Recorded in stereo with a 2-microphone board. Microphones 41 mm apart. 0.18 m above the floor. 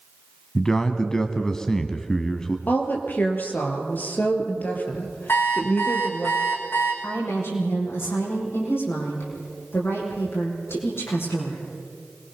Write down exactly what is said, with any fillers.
He died the death of a saint a few years later. All that Pierre saw was so indefinite that neither the left... I imagine him assigning in his mind the right paper to each customer.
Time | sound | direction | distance
0.6 | a man speaking | 15° left (ahead or behind) | 1.2 m
2.7 | a woman speaking | 50° left (ahead or behind) | 3.5 m
5.3 | an alarm clock | 70° left (ahead or behind) | 5.5 m
7.0 | a woman speaking | 80° left | 7 m